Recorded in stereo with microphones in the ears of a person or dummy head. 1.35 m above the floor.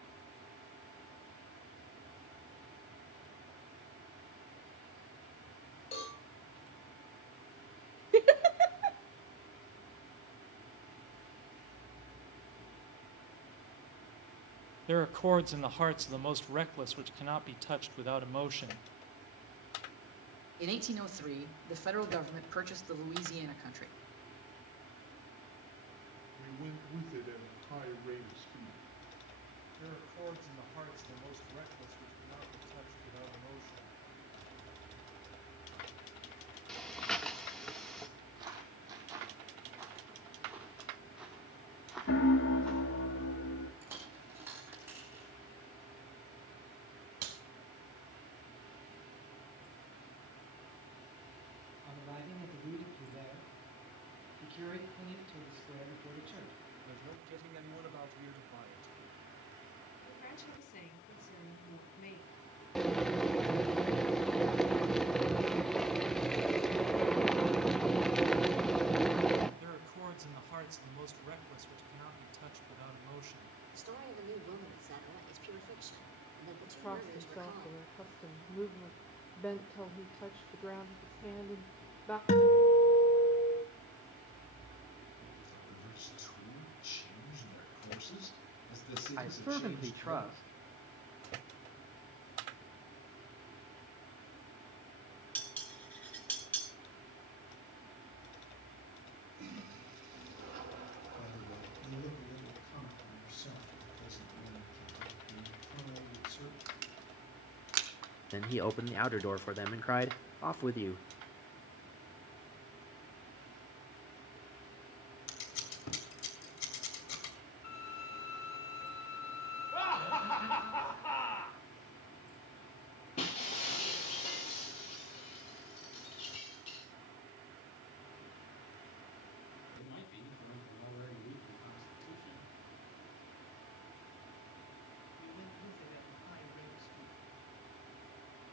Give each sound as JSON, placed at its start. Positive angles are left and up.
{"t": 5.9, "sound": "a cowbell", "side_deg": 35, "distance_m": 8.5}
{"t": 8.1, "sound": "a giggle", "side_deg": -35, "distance_m": 0.6}
{"t": 14.9, "sound": "a man speaking", "side_deg": -45, "distance_m": 0.8}
{"t": 20.6, "sound": "a man speaking", "side_deg": -65, "distance_m": 1.8}
{"t": 26.4, "sound": "a man speaking", "side_deg": -50, "distance_m": 3.0}
{"t": 29.8, "sound": "a man speaking", "side_deg": -30, "distance_m": 2.5}
{"t": 36.7, "sound": "breathing", "side_deg": 5, "distance_m": 1.4}
{"t": 38.2, "sound": "footsteps", "side_deg": -30, "distance_m": 4.0}
{"t": 42.1, "sound": "a piano", "side_deg": 55, "distance_m": 1.1}
{"t": 43.8, "sound": "a dropped coin", "side_deg": -15, "distance_m": 3.0}
{"t": 47.2, "sound": "a clap", "side_deg": -55, "distance_m": 3.5}
{"t": 51.9, "sound": "a man speaking", "side_deg": -10, "distance_m": 10.0}
{"t": 56.9, "sound": "a man speaking", "side_deg": -65, "distance_m": 2.5}
{"t": 60.0, "sound": "a woman speaking", "side_deg": 45, "distance_m": 4.0}
{"t": 62.8, "sound": "boiling", "side_deg": 0, "distance_m": 0.7}
{"t": 69.6, "sound": "a man speaking", "side_deg": -65, "distance_m": 2.5}
{"t": 73.7, "sound": "a woman speaking", "side_deg": -75, "distance_m": 4.5}
{"t": 76.7, "sound": "a woman speaking", "side_deg": 10, "distance_m": 0.8}
{"t": 82.3, "sound": "a guitar", "side_deg": 40, "distance_m": 1.0}
{"t": 85.4, "sound": "a man speaking", "side_deg": 85, "distance_m": 6.0}
{"t": 89.2, "sound": "a man speaking", "side_deg": -15, "distance_m": 1.3}
{"t": 95.3, "sound": "dishes clattering", "side_deg": 10, "distance_m": 1.1}
{"t": 99.4, "sound": "a toilet flushing", "side_deg": -55, "distance_m": 3.5}
{"t": 101.2, "sound": "a man speaking", "side_deg": 50, "distance_m": 6.5}
{"t": 106.7, "sound": "crushing", "side_deg": -65, "distance_m": 1.4}
{"t": 108.3, "sound": "a man speaking", "side_deg": 15, "distance_m": 0.5}
{"t": 115.3, "sound": "scissors", "side_deg": 85, "distance_m": 3.0}
{"t": 117.6, "sound": "a violin", "side_deg": 70, "distance_m": 10.0}
{"t": 119.7, "sound": "laughter", "side_deg": 15, "distance_m": 4.0}
{"t": 123.2, "sound": "breaking glass", "side_deg": 35, "distance_m": 5.0}
{"t": 129.7, "sound": "a man speaking", "side_deg": 65, "distance_m": 8.5}
{"t": 135.2, "sound": "a man speaking", "side_deg": 85, "distance_m": 4.5}